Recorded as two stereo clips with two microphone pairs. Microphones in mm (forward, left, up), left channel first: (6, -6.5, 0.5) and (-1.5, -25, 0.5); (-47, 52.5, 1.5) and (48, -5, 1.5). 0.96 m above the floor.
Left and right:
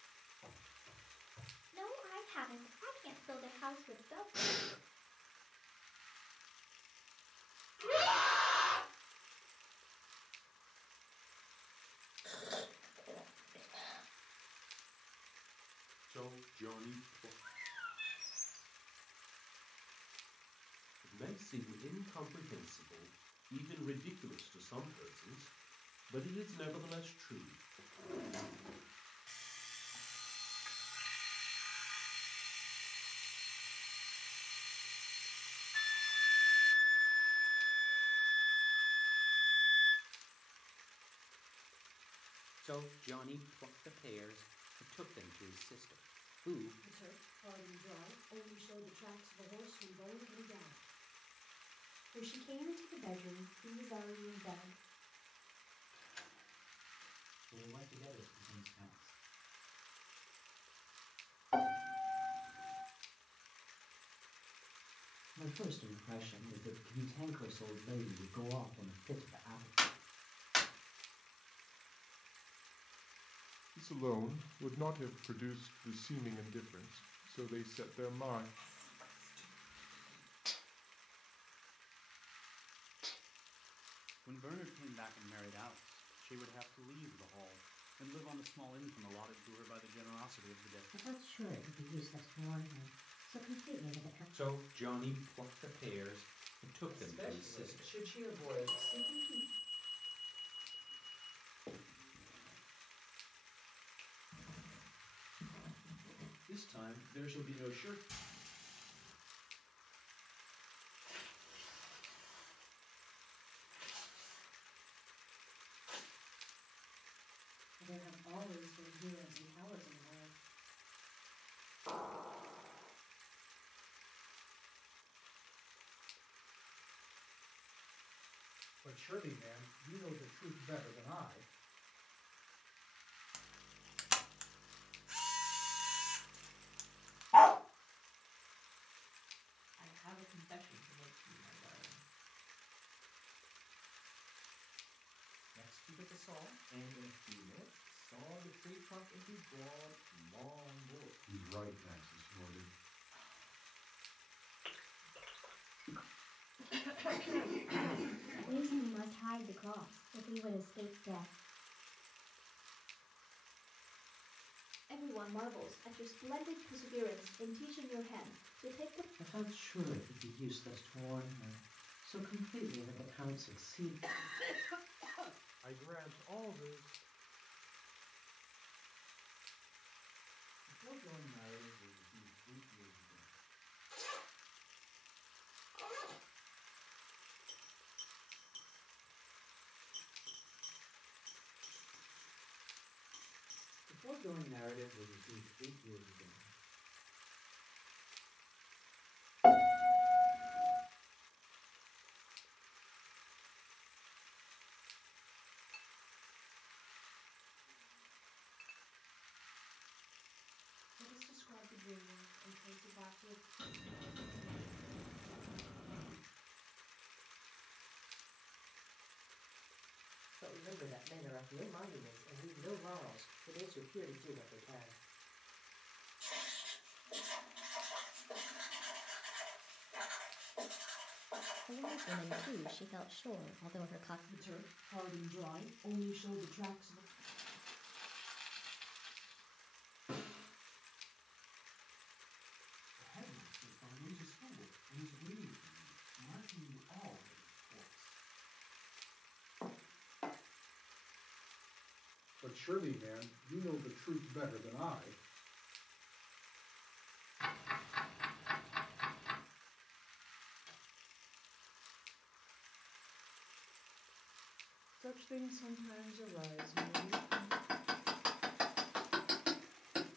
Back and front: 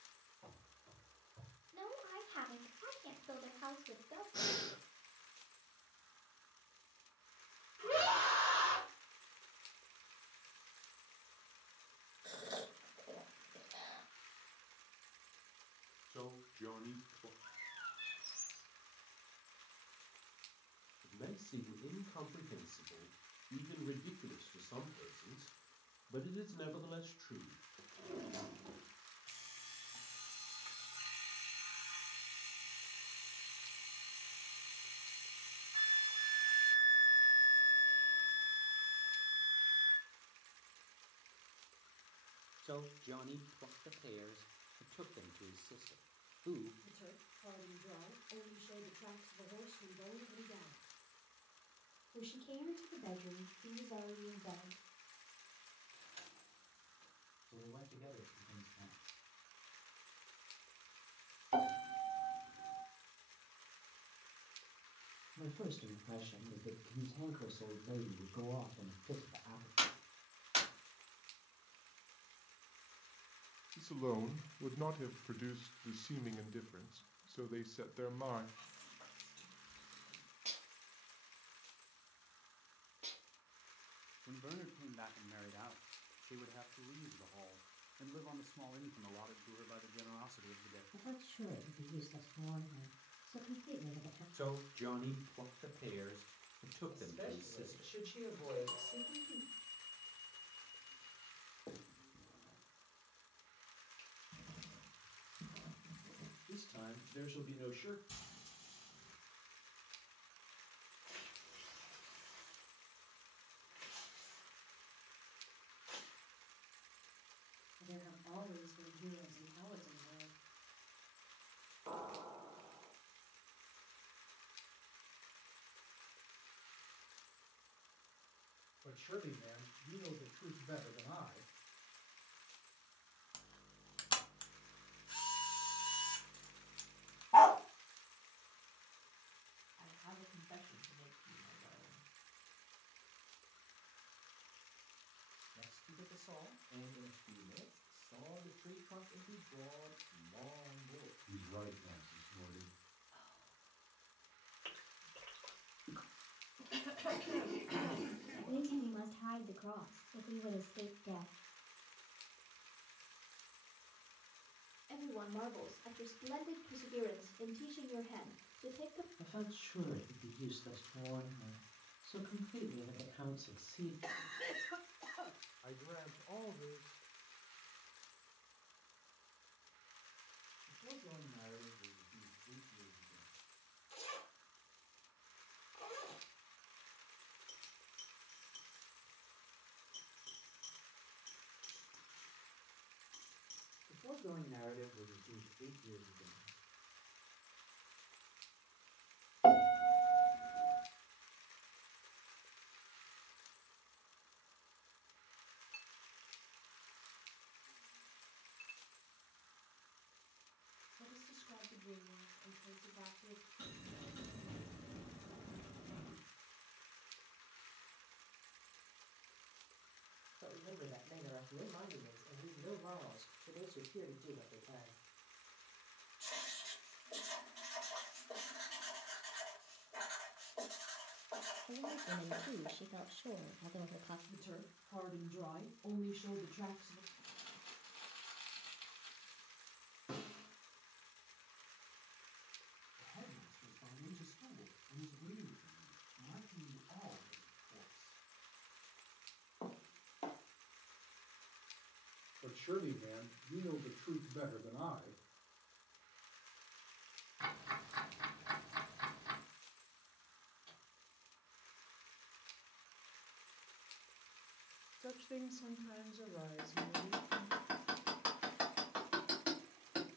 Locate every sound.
0.4 s running footsteps: 110° right, 2.5 m; by 1.6 s 65° right, 2 m
1.7 s a woman speaking: 80° right, 1.5 m
4.3 s breathing: 140° left, 0.6 m
7.8 s a scream: 105° right, 3 m
12.2 s a gasp: 70° right, 1.3 m
16.1 s a man speaking: 105° right, 1.0 m
17.4 s a bird: 65° right, 1.7 m
21.0 s a man speaking: 135° left, 0.7 m
27.8 s a drawer: 45° right, 0.5 m
29.3 s an alarm clock: 20° right, 1.0 m
35.7 s a flute: 15° right, 0.7 m
42.6 s a man speaking: 15° left, 0.6 m
46.8 s a woman speaking: 140° right, 1.9 m
52.1 s a woman speaking: 175° left, 1.4 m
55.9 s keys jangling: 15° right, 1.0 m
57.5 s a man speaking: 135° right, 2.0 m
61.5 s a piano: 15° right, 1.4 m
65.4 s a woman speaking: 75° right, 1.2 m
69.8 s a clap: 30° right, 1.8 m
73.8 s a man speaking: 55° left, 0.5 m
78.5 s whispering: 160° right, 2.5 m
80.5 s dishes clattering: 30° right, 0.6 m
84.3 s a man speaking: 60° right, 0.5 m
90.9 s a woman speaking: 175° right, 2 m
94.3 s a man speaking: 95° right, 1.0 m
96.9 s a woman speaking: 120° right, 2.5 m
98.4 s a chime: 115° right, 3 m
101.7 s a finger snap: 160° right, 1.0 m
104.3 s writing: 15° left, 1.0 m
106.5 s a man speaking: 155° right, 2 m
108.1 s frying: straight behind, 1.7 m
111.0 s tearing paper: 120° right, 3 m
117.8 s a woman speaking: 95° right, 1.9 m
121.9 s an explosion: 85° right, 1.5 m
128.8 s a man speaking: 170° right, 2 m
133.3 s a camera shutter: 170° right, 0.6 m
137.3 s a dog barking: 100° left, 0.9 m
139.8 s a woman speaking: 95° right, 2.5 m
145.6 s a man speaking: 70° right, 1.0 m
151.3 s a man speaking: 35° right, 1.7 m
153.1 s whispering: 145° right, 2.5 m
154.7 s a gasp: 95° right, 2 m
156.6 s throat clearing: 120° right, 1.6 m
158.4 s a woman speaking: 145° left, 1.2 m
164.9 s a woman speaking: 130° right, 2.5 m
169.2 s a woman speaking: straight behind, 1.2 m
174.0 s a cough: 130° right, 0.9 m
175.6 s a man speaking: 150° left, 0.7 m
180.7 s a man speaking: 145° right, 2 m
183.9 s a zipper: 145° left, 1.0 m
187.5 s a dropped coin: 110° right, 3 m
193.9 s a man speaking: 140° right, 2.5 m
199.4 s a piano: 120° left, 0.7 m
205.7 s a clink: 150° left, 0.6 m
211.0 s a woman speaking: 130° right, 2 m
213.6 s a bell: 95° right, 1.9 m
220.4 s a man speaking: 85° right, 1.7 m
226.2 s writing: 120° right, 3 m
231.7 s a woman speaking: 10° right, 0.5 m
234.3 s a woman speaking: 135° right, 1.4 m
237.1 s crumpling: 130° left, 1.3 m
240.1 s a snare drum: 115° right, 1.6 m
243.0 s a woman speaking: 120° right, 3 m
249.6 s dishes clattering: 125° left, 0.8 m
252.4 s a man speaking: 50° right, 1.6 m
257.4 s ticking: 10° left, 1.1 m
260.7 s a microwave: 70° right, 1.7 m
265.0 s a woman speaking: 120° right, 1.0 m
266.6 s hammering: 110° right, 2 m